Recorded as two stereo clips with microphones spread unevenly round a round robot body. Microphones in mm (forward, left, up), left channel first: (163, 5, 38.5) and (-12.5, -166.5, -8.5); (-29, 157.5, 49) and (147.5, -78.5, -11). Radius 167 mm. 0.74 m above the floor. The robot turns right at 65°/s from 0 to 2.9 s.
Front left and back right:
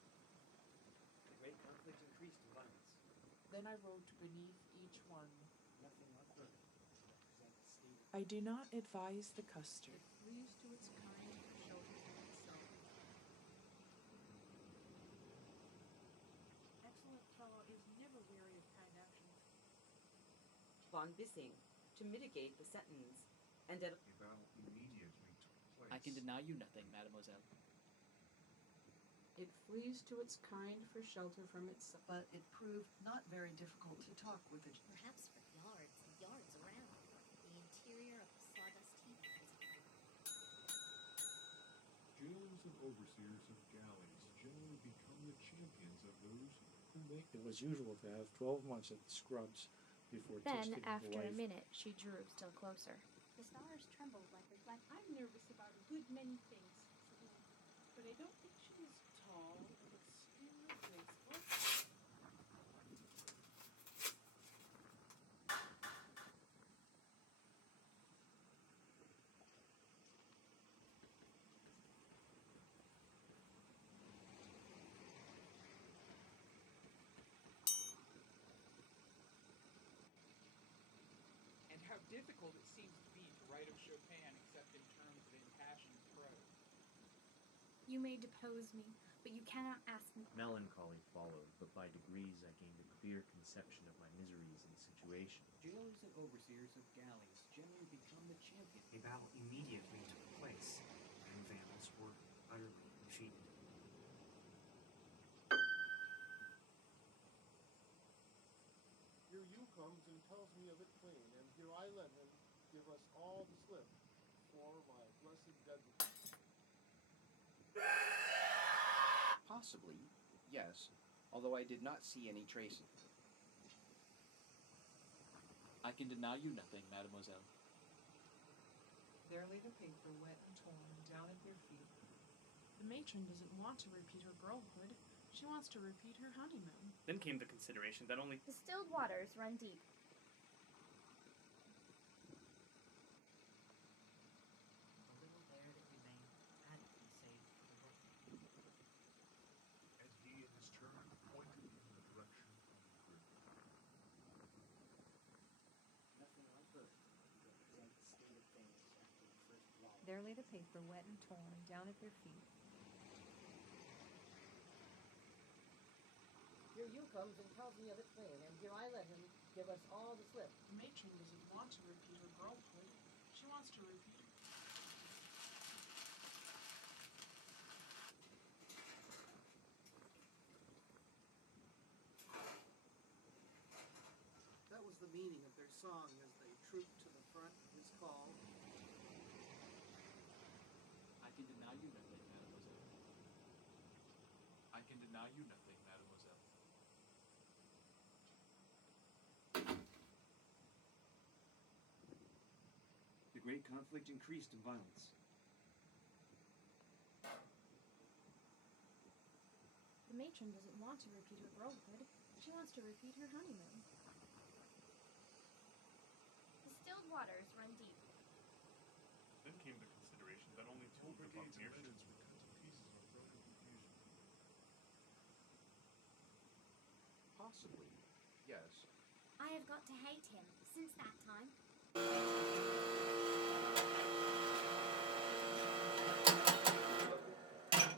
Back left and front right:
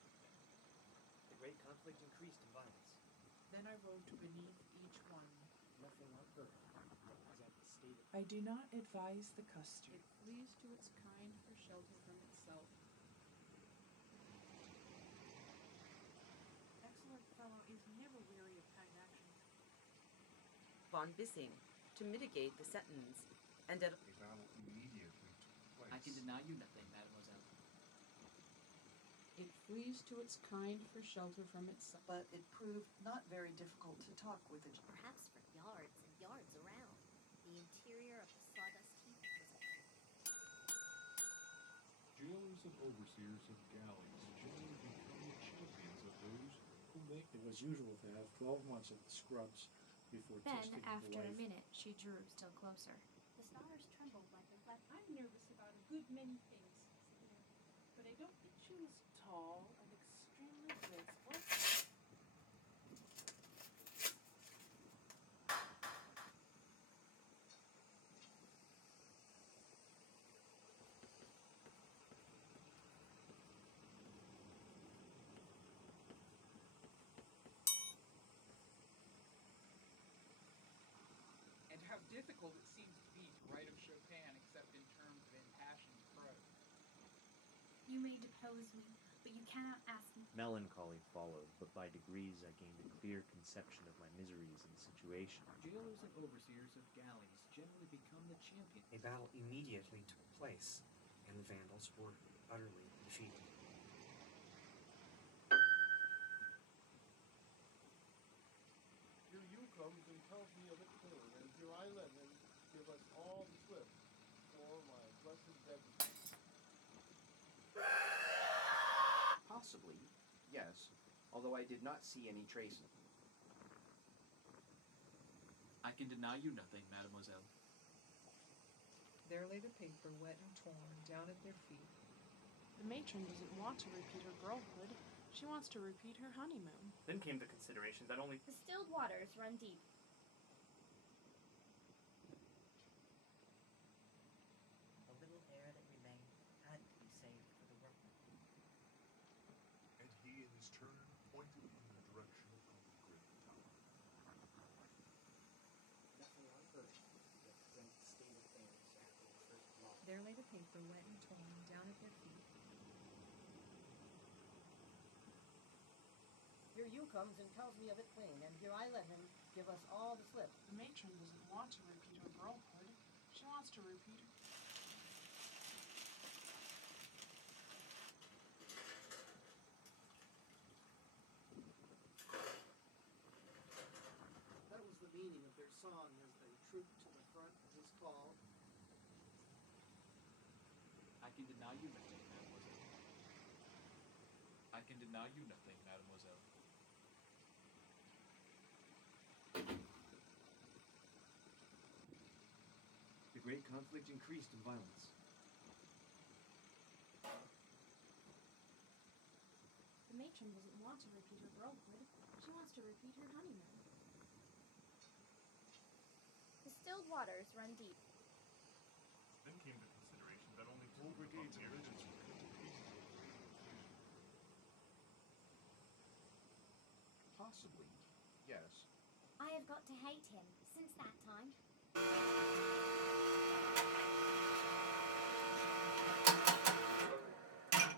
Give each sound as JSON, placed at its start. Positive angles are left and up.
{"t": 1.3, "sound": "a man speaking", "azimuth_deg": -20, "distance_m": 0.8}
{"t": 3.5, "sound": "a woman speaking", "azimuth_deg": -35, "distance_m": 0.9}
{"t": 5.8, "sound": "a man speaking", "azimuth_deg": 60, "distance_m": 0.9}
{"t": 8.1, "sound": "a woman speaking", "azimuth_deg": -60, "distance_m": 0.7}
{"t": 9.9, "sound": "a woman speaking", "azimuth_deg": 0, "distance_m": 0.9}
{"t": 16.8, "sound": "a woman speaking", "azimuth_deg": 20, "distance_m": 1.9}
{"t": 20.9, "sound": "a woman speaking", "azimuth_deg": 110, "distance_m": 0.6}
{"t": 24.1, "sound": "a man speaking", "azimuth_deg": 20, "distance_m": 1.6}
{"t": 25.9, "sound": "a man speaking", "azimuth_deg": -95, "distance_m": 0.7}
{"t": 29.4, "sound": "a woman speaking", "azimuth_deg": -155, "distance_m": 0.8}
{"t": 32.1, "sound": "a woman speaking", "azimuth_deg": 45, "distance_m": 2.0}
{"t": 34.9, "sound": "a woman speaking", "azimuth_deg": -5, "distance_m": 0.7}
{"t": 38.5, "sound": "a microwave", "azimuth_deg": -75, "distance_m": 1.5}
{"t": 40.2, "sound": "a buzzer", "azimuth_deg": 60, "distance_m": 2.0}
{"t": 42.2, "sound": "a man speaking", "azimuth_deg": 50, "distance_m": 2.0}
{"t": 47.3, "sound": "a man speaking", "azimuth_deg": -65, "distance_m": 0.6}
{"t": 50.5, "sound": "a woman speaking", "azimuth_deg": -55, "distance_m": 0.9}
{"t": 53.4, "sound": "a woman speaking", "azimuth_deg": -50, "distance_m": 1.4}
{"t": 54.9, "sound": "a woman speaking", "azimuth_deg": -60, "distance_m": 1.1}
{"t": 58.6, "sound": "a woman speaking", "azimuth_deg": 15, "distance_m": 1.5}
{"t": 60.7, "sound": "tearing paper", "azimuth_deg": 60, "distance_m": 1.3}
{"t": 65.5, "sound": "a clap", "azimuth_deg": 30, "distance_m": 2.0}
{"t": 70.8, "sound": "writing", "azimuth_deg": 65, "distance_m": 1.3}
{"t": 77.7, "sound": "a chime", "azimuth_deg": 50, "distance_m": 0.5}
{"t": 81.7, "sound": "a woman speaking", "azimuth_deg": -15, "distance_m": 1.1}
{"t": 87.9, "sound": "a woman speaking", "azimuth_deg": -95, "distance_m": 1.0}
{"t": 90.3, "sound": "a man speaking", "azimuth_deg": 25, "distance_m": 0.6}
{"t": 95.6, "sound": "a man speaking", "azimuth_deg": -175, "distance_m": 0.8}
{"t": 98.9, "sound": "a man speaking", "azimuth_deg": 50, "distance_m": 1.7}
{"t": 105.5, "sound": "a piano", "azimuth_deg": -115, "distance_m": 0.9}
{"t": 109.3, "sound": "a man speaking", "azimuth_deg": -130, "distance_m": 1.0}
{"t": 116.0, "sound": "breaking glass", "azimuth_deg": 5, "distance_m": 0.7}
{"t": 117.8, "sound": "a scream", "azimuth_deg": -115, "distance_m": 1.2}
{"t": 119.5, "sound": "a man speaking", "azimuth_deg": -105, "distance_m": 0.8}
{"t": 125.8, "sound": "a man speaking", "azimuth_deg": -30, "distance_m": 0.9}
{"t": 129.2, "sound": "a woman speaking", "azimuth_deg": 60, "distance_m": 1.1}
{"t": 132.8, "sound": "a woman speaking", "azimuth_deg": 30, "distance_m": 0.7}
{"t": 137.1, "sound": "a man speaking", "azimuth_deg": -120, "distance_m": 0.7}
{"t": 138.5, "sound": "a woman speaking", "azimuth_deg": -85, "distance_m": 0.7}
{"t": 145.1, "sound": "a man speaking", "azimuth_deg": 75, "distance_m": 1.2}
{"t": 150.0, "sound": "a man speaking", "azimuth_deg": 45, "distance_m": 1.8}
{"t": 156.1, "sound": "a man speaking", "azimuth_deg": 40, "distance_m": 1.4}
{"t": 160.0, "sound": "a woman speaking", "azimuth_deg": -50, "distance_m": 0.5}
{"t": 166.8, "sound": "a man speaking", "azimuth_deg": 150, "distance_m": 0.6}
{"t": 170.6, "sound": "a woman speaking", "azimuth_deg": 30, "distance_m": 2.0}
{"t": 174.4, "sound": "crumpling", "azimuth_deg": 15, "distance_m": 0.8}
{"t": 178.2, "sound": "cutlery clinking", "azimuth_deg": 80, "distance_m": 1.3}
{"t": 184.7, "sound": "a man speaking", "azimuth_deg": -120, "distance_m": 0.9}
{"t": 191.2, "sound": "a man speaking", "azimuth_deg": 25, "distance_m": 1.2}
{"t": 194.7, "sound": "a man speaking", "azimuth_deg": 65, "distance_m": 1.2}
{"t": 199.5, "sound": "a thud", "azimuth_deg": -130, "distance_m": 0.7}
{"t": 203.3, "sound": "a man speaking", "azimuth_deg": -25, "distance_m": 1.5}
{"t": 207.2, "sound": "a pop", "azimuth_deg": -5, "distance_m": 1.4}
{"t": 210.1, "sound": "a woman speaking", "azimuth_deg": -100, "distance_m": 0.7}
{"t": 216.7, "sound": "a woman speaking", "azimuth_deg": 40, "distance_m": 0.7}
{"t": 219.4, "sound": "a man speaking", "azimuth_deg": -70, "distance_m": 1.7}
{"t": 220.9, "sound": "a man speaking", "azimuth_deg": 85, "distance_m": 1.0}
{"t": 227.3, "sound": "a man speaking", "azimuth_deg": 180, "distance_m": 0.7}
{"t": 229.4, "sound": "a woman speaking", "azimuth_deg": -150, "distance_m": 0.7}
{"t": 231.9, "sound": "a blender", "azimuth_deg": -65, "distance_m": 0.6}